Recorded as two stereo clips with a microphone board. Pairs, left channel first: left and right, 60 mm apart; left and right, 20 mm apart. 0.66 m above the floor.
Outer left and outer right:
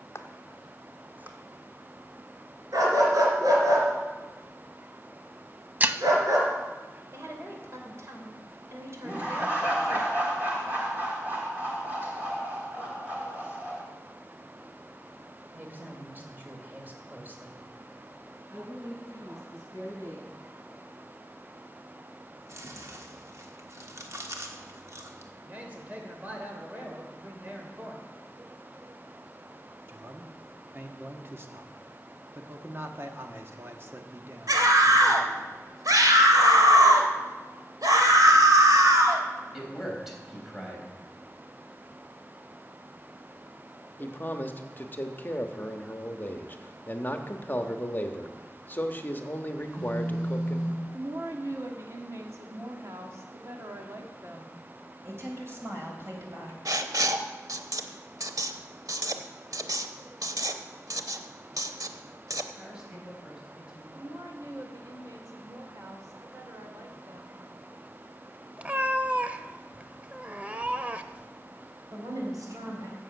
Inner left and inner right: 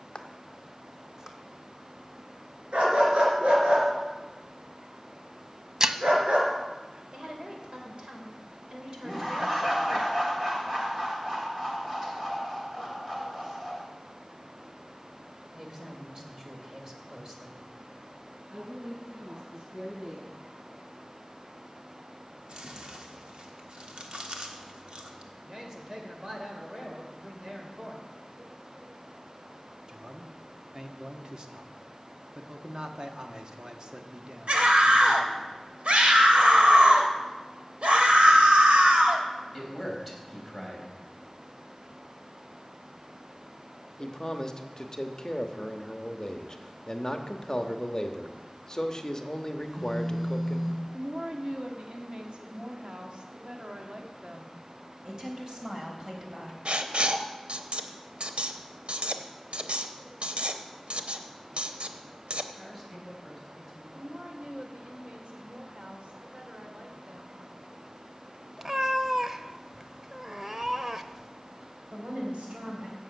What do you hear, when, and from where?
0.1 s footsteps: 45° left (ahead or behind), 1.0 m; by 1.4 s 35° right (ahead or behind), 1.6 m
2.7 s a dog barking: 75° right (ahead or behind), 4 m
5.8 s breaking glass: 30° right (ahead or behind), 0.6 m
7.1 s a woman speaking: 55° right (ahead or behind), 3 m
9.0 s laughter: 30° right (ahead or behind), 1.7 m
15.5 s a woman speaking: 35° right (ahead or behind), 2.5 m
18.5 s a woman speaking: 60° right (ahead or behind), 7 m
22.4 s chewing: 55° right (ahead or behind), 1.4 m
25.4 s a man speaking: 25° right (ahead or behind), 2.5 m
29.9 s a man speaking: 40° right (ahead or behind), 1.1 m
34.5 s a scream: 75° right (ahead or behind), 2.5 m
39.5 s a man speaking: 5° right (ahead or behind), 3.5 m
44.0 s a man speaking: 35° left (ahead or behind), 1.0 m
49.6 s a phone buzzing: 25° right (ahead or behind), 4.5 m
50.9 s a woman speaking: 50° right (ahead or behind), 1.4 m
55.0 s a woman speaking: 45° right (ahead or behind), 3 m
56.6 s writing: 75° right (ahead or behind), 0.8 m
62.5 s a man speaking: 15° right (ahead or behind), 4 m
63.9 s a woman speaking: 70° right (ahead or behind), 2.5 m
68.6 s a cat meowing: 25° right (ahead or behind), 0.7 m
71.9 s a woman speaking: 75° right (ahead or behind), 4 m